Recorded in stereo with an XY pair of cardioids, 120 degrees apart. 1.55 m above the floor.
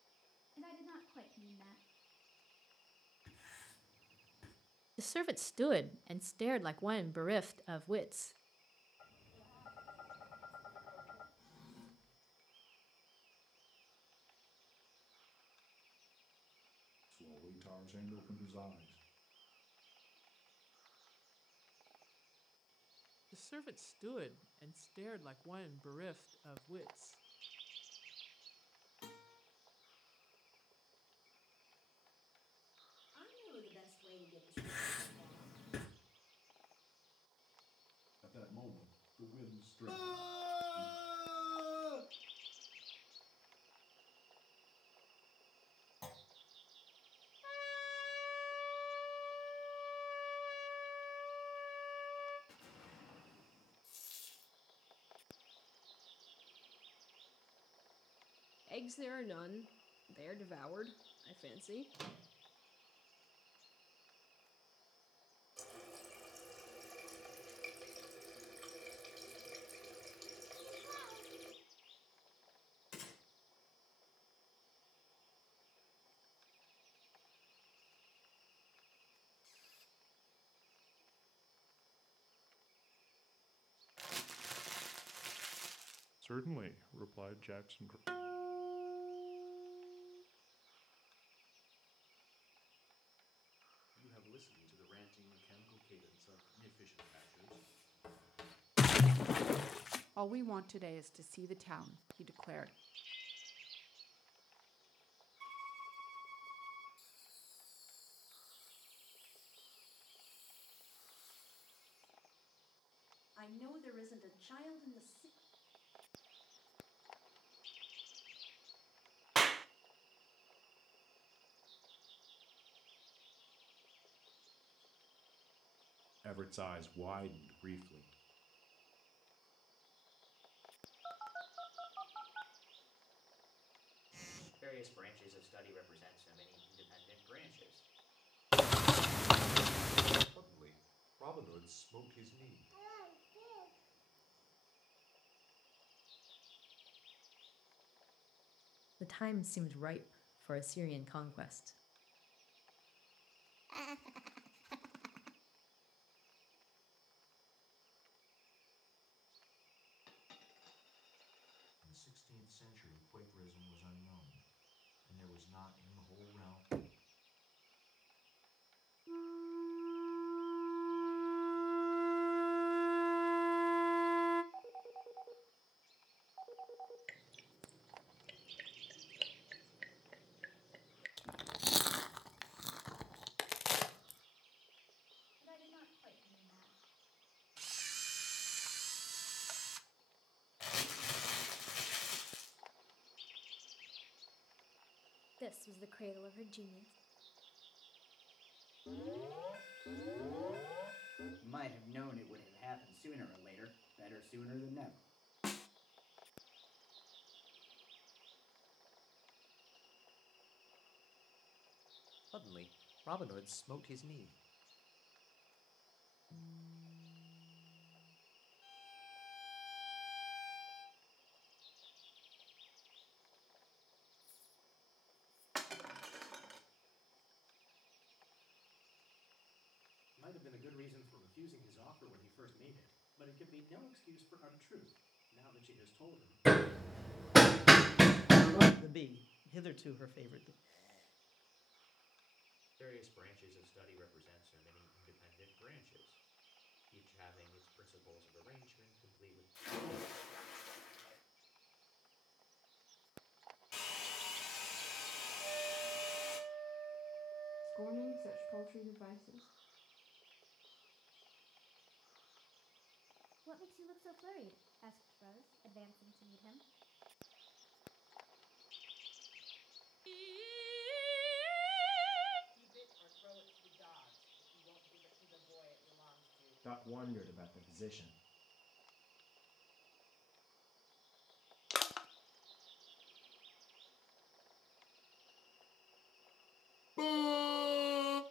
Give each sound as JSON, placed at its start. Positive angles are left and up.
{"t": 0.6, "sound": "a woman speaking", "azimuth_deg": 5, "distance_m": 1.9}
{"t": 3.3, "sound": "writing", "azimuth_deg": 25, "distance_m": 4.5}
{"t": 5.0, "sound": "a woman speaking", "azimuth_deg": -15, "distance_m": 0.5}
{"t": 9.0, "sound": "tapping", "azimuth_deg": 70, "distance_m": 6.0}
{"t": 11.4, "sound": "a drawer", "azimuth_deg": 35, "distance_m": 3.5}
{"t": 17.1, "sound": "a man speaking", "azimuth_deg": 0, "distance_m": 2.0}
{"t": 23.3, "sound": "a woman speaking", "azimuth_deg": -5, "distance_m": 0.6}
{"t": 29.0, "sound": "a guitar", "azimuth_deg": 70, "distance_m": 4.5}
{"t": 33.1, "sound": "a woman speaking", "azimuth_deg": 30, "distance_m": 4.5}
{"t": 34.6, "sound": "writing", "azimuth_deg": 40, "distance_m": 5.5}
{"t": 38.2, "sound": "a man speaking", "azimuth_deg": 40, "distance_m": 3.5}
{"t": 39.9, "sound": "a scream", "azimuth_deg": 60, "distance_m": 3.0}
{"t": 46.0, "sound": "a clunk", "azimuth_deg": 15, "distance_m": 2.0}
{"t": 47.4, "sound": "a trumpet", "azimuth_deg": 50, "distance_m": 1.9}
{"t": 52.5, "sound": "an explosion", "azimuth_deg": 60, "distance_m": 3.5}
{"t": 53.8, "sound": "a dropped coin", "azimuth_deg": 65, "distance_m": 3.5}
{"t": 58.7, "sound": "a woman speaking", "azimuth_deg": 30, "distance_m": 0.7}
{"t": 61.9, "sound": "a microwave", "azimuth_deg": -25, "distance_m": 1.2}
{"t": 65.6, "sound": "a running tap", "azimuth_deg": -10, "distance_m": 3.0}
{"t": 70.5, "sound": "a child speaking", "azimuth_deg": -40, "distance_m": 2.5}
{"t": 72.9, "sound": "a gunshot", "azimuth_deg": 60, "distance_m": 4.5}
{"t": 79.4, "sound": "a squeak", "azimuth_deg": 55, "distance_m": 2.5}
{"t": 84.0, "sound": "crumpling", "azimuth_deg": -20, "distance_m": 1.5}
{"t": 86.2, "sound": "a man speaking", "azimuth_deg": -5, "distance_m": 0.9}
{"t": 88.1, "sound": "a guitar", "azimuth_deg": -30, "distance_m": 0.7}
{"t": 94.0, "sound": "a man speaking", "azimuth_deg": 50, "distance_m": 4.0}
{"t": 97.0, "sound": "writing", "azimuth_deg": 35, "distance_m": 4.5}
{"t": 98.8, "sound": "a splash", "azimuth_deg": 35, "distance_m": 0.7}
{"t": 100.2, "sound": "a woman speaking", "azimuth_deg": -50, "distance_m": 0.6}
{"t": 103.0, "sound": "a bell", "azimuth_deg": 40, "distance_m": 2.5}
{"t": 105.4, "sound": "a violin", "azimuth_deg": -50, "distance_m": 2.0}
{"t": 107.0, "sound": "laughter", "azimuth_deg": 40, "distance_m": 5.0}
{"t": 113.4, "sound": "a woman speaking", "azimuth_deg": 45, "distance_m": 4.5}
{"t": 119.3, "sound": "a clap", "azimuth_deg": -30, "distance_m": 0.7}
{"t": 126.2, "sound": "a man speaking", "azimuth_deg": -45, "distance_m": 1.6}
{"t": 131.1, "sound": "a phone buzzing", "azimuth_deg": -10, "distance_m": 1.1}
{"t": 134.6, "sound": "a man speaking", "azimuth_deg": 40, "distance_m": 5.0}
{"t": 138.5, "sound": "a bird", "azimuth_deg": 10, "distance_m": 0.5}
{"t": 140.3, "sound": "a man speaking", "azimuth_deg": -65, "distance_m": 3.0}
{"t": 142.7, "sound": "a child speaking", "azimuth_deg": -70, "distance_m": 2.5}
{"t": 149.0, "sound": "a woman speaking", "azimuth_deg": 65, "distance_m": 0.7}
{"t": 153.7, "sound": "laughter", "azimuth_deg": -20, "distance_m": 1.0}
{"t": 160.1, "sound": "a dropped coin", "azimuth_deg": 70, "distance_m": 4.0}
{"t": 161.8, "sound": "a man speaking", "azimuth_deg": 35, "distance_m": 6.0}
{"t": 166.7, "sound": "knocking", "azimuth_deg": -40, "distance_m": 0.5}
{"t": 169.1, "sound": "a flute", "azimuth_deg": -10, "distance_m": 0.8}
{"t": 174.5, "sound": "a phone ringing", "azimuth_deg": -20, "distance_m": 1.3}
{"t": 177.1, "sound": "dripping", "azimuth_deg": -10, "distance_m": 0.7}
{"t": 181.2, "sound": "chewing", "azimuth_deg": 5, "distance_m": 0.8}
{"t": 183.4, "sound": "a crack", "azimuth_deg": 40, "distance_m": 1.0}
{"t": 185.4, "sound": "a woman speaking", "azimuth_deg": 55, "distance_m": 6.0}
{"t": 187.6, "sound": "a camera shutter", "azimuth_deg": -40, "distance_m": 0.9}
{"t": 190.6, "sound": "crumpling", "azimuth_deg": 60, "distance_m": 4.0}
{"t": 195.4, "sound": "a woman speaking", "azimuth_deg": 10, "distance_m": 0.9}
{"t": 198.9, "sound": "an alarm", "azimuth_deg": 30, "distance_m": 4.5}
{"t": 201.4, "sound": "a man speaking", "azimuth_deg": 20, "distance_m": 4.0}
{"t": 205.4, "sound": "a snare drum", "azimuth_deg": 25, "distance_m": 0.7}
{"t": 212.3, "sound": "a man speaking", "azimuth_deg": 55, "distance_m": 1.1}
{"t": 216.3, "sound": "a guitar", "azimuth_deg": 30, "distance_m": 5.5}
{"t": 218.6, "sound": "a violin", "azimuth_deg": 45, "distance_m": 1.8}
{"t": 224.2, "sound": "keys jangling", "azimuth_deg": 70, "distance_m": 4.5}
{"t": 225.6, "sound": "breaking glass", "azimuth_deg": -20, "distance_m": 2.0}
{"t": 230.2, "sound": "a man speaking", "azimuth_deg": 50, "distance_m": 5.5}
{"t": 236.4, "sound": "hammering", "azimuth_deg": -5, "distance_m": 0.8}
{"t": 238.8, "sound": "a man speaking", "azimuth_deg": 65, "distance_m": 1.2}
{"t": 240.6, "sound": "a squeak", "azimuth_deg": 65, "distance_m": 3.5}
{"t": 242.8, "sound": "a man speaking", "azimuth_deg": 30, "distance_m": 4.5}
{"t": 249.6, "sound": "a splash", "azimuth_deg": 55, "distance_m": 4.0}
{"t": 253.7, "sound": "a hair dryer", "azimuth_deg": 60, "distance_m": 3.5}
{"t": 255.4, "sound": "a flute", "azimuth_deg": -55, "distance_m": 2.5}
{"t": 257.6, "sound": "a woman speaking", "azimuth_deg": 55, "distance_m": 2.0}
{"t": 263.5, "sound": "a woman speaking", "azimuth_deg": -40, "distance_m": 1.1}
{"t": 270.1, "sound": "singing", "azimuth_deg": -35, "distance_m": 0.5}
{"t": 272.5, "sound": "a woman speaking", "azimuth_deg": 60, "distance_m": 5.5}
{"t": 276.6, "sound": "a man speaking", "azimuth_deg": 20, "distance_m": 2.0}
{"t": 281.7, "sound": "crushing", "azimuth_deg": 35, "distance_m": 0.8}
{"t": 287.0, "sound": "a scream", "azimuth_deg": 60, "distance_m": 1.4}